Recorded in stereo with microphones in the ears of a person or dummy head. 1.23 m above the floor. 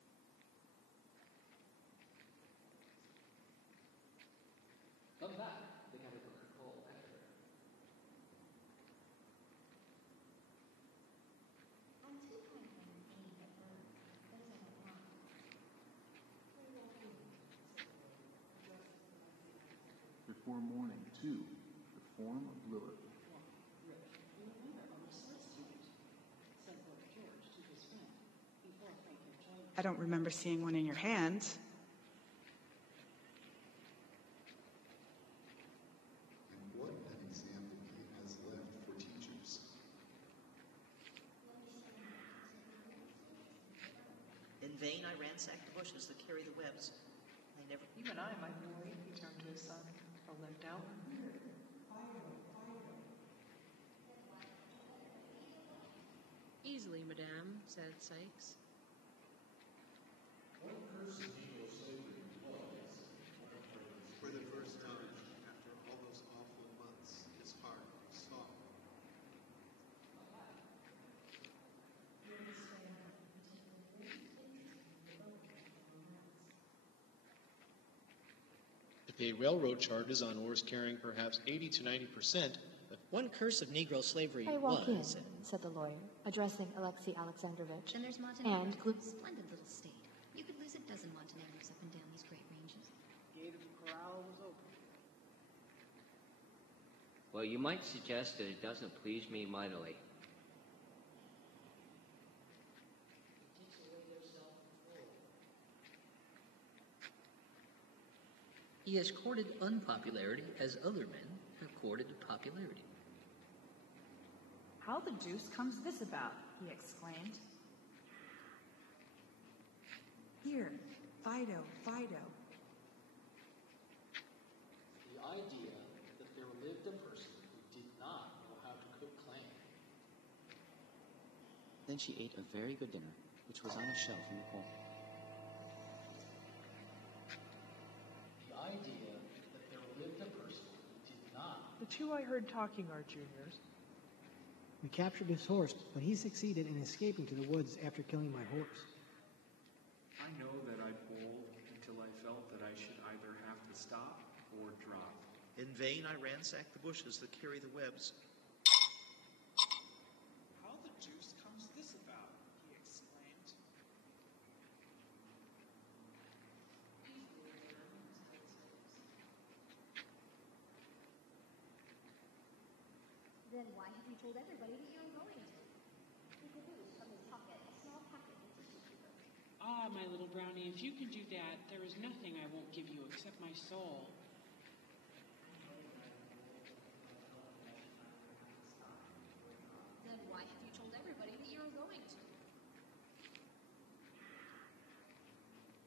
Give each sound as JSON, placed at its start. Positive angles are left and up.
{"t": 5.2, "sound": "a man speaking", "side_deg": 30, "distance_m": 3.0}
{"t": 12.0, "sound": "a woman speaking", "side_deg": -30, "distance_m": 4.5}
{"t": 16.6, "sound": "a woman speaking", "side_deg": -60, "distance_m": 5.0}
{"t": 20.3, "sound": "a man speaking", "side_deg": -25, "distance_m": 1.3}
{"t": 23.3, "sound": "a woman speaking", "side_deg": -50, "distance_m": 2.5}
{"t": 29.8, "sound": "a woman speaking", "side_deg": -5, "distance_m": 0.5}
{"t": 36.5, "sound": "a man speaking", "side_deg": 85, "distance_m": 3.5}
{"t": 41.4, "sound": "a woman speaking", "side_deg": -60, "distance_m": 7.0}
{"t": 44.6, "sound": "a man speaking", "side_deg": -80, "distance_m": 1.8}
{"t": 48.0, "sound": "a woman speaking", "side_deg": -5, "distance_m": 3.5}
{"t": 51.0, "sound": "a woman speaking", "side_deg": 65, "distance_m": 7.5}
{"t": 54.0, "sound": "a woman speaking", "side_deg": -30, "distance_m": 9.5}
{"t": 56.6, "sound": "a woman speaking", "side_deg": -70, "distance_m": 0.9}
{"t": 60.6, "sound": "a man speaking", "side_deg": -50, "distance_m": 7.5}
{"t": 64.2, "sound": "a man speaking", "side_deg": 75, "distance_m": 3.5}
{"t": 70.1, "sound": "a man speaking", "side_deg": 0, "distance_m": 9.5}
{"t": 72.2, "sound": "a woman speaking", "side_deg": -55, "distance_m": 5.0}
{"t": 79.1, "sound": "a man speaking", "side_deg": 30, "distance_m": 1.1}
{"t": 83.1, "sound": "a man speaking", "side_deg": -45, "distance_m": 0.8}
{"t": 84.5, "sound": "a woman speaking", "side_deg": -20, "distance_m": 0.9}
{"t": 87.9, "sound": "a woman speaking", "side_deg": -55, "distance_m": 1.2}
{"t": 93.2, "sound": "a man speaking", "side_deg": -10, "distance_m": 2.5}
{"t": 97.3, "sound": "a man speaking", "side_deg": -5, "distance_m": 0.7}
{"t": 103.4, "sound": "a man speaking", "side_deg": -45, "distance_m": 4.5}
{"t": 108.9, "sound": "a man speaking", "side_deg": -70, "distance_m": 1.2}
{"t": 114.8, "sound": "a woman speaking", "side_deg": 15, "distance_m": 1.1}
{"t": 120.4, "sound": "a woman speaking", "side_deg": 70, "distance_m": 1.3}
{"t": 125.0, "sound": "a man speaking", "side_deg": 30, "distance_m": 3.5}
{"t": 131.9, "sound": "a man speaking", "side_deg": -30, "distance_m": 0.6}
{"t": 133.6, "sound": "a microwave", "side_deg": -20, "distance_m": 2.0}
{"t": 138.4, "sound": "a man speaking", "side_deg": 15, "distance_m": 6.0}
{"t": 141.8, "sound": "a woman speaking", "side_deg": 10, "distance_m": 0.7}
{"t": 144.8, "sound": "a man speaking", "side_deg": 50, "distance_m": 0.5}
{"t": 150.2, "sound": "a man speaking", "side_deg": -80, "distance_m": 2.5}
{"t": 155.6, "sound": "a man speaking", "side_deg": -70, "distance_m": 1.0}
{"t": 158.7, "sound": "cutlery clinking", "side_deg": 40, "distance_m": 0.6}
{"t": 160.6, "sound": "a woman speaking", "side_deg": 50, "distance_m": 3.0}
{"t": 167.0, "sound": "a woman speaking", "side_deg": -85, "distance_m": 8.5}
{"t": 173.4, "sound": "a woman speaking", "side_deg": 60, "distance_m": 1.7}
{"t": 176.4, "sound": "a woman speaking", "side_deg": 15, "distance_m": 3.0}
{"t": 179.6, "sound": "a woman speaking", "side_deg": 40, "distance_m": 2.0}
{"t": 185.4, "sound": "a man speaking", "side_deg": 65, "distance_m": 10.0}
{"t": 190.0, "sound": "a woman speaking", "side_deg": -85, "distance_m": 2.0}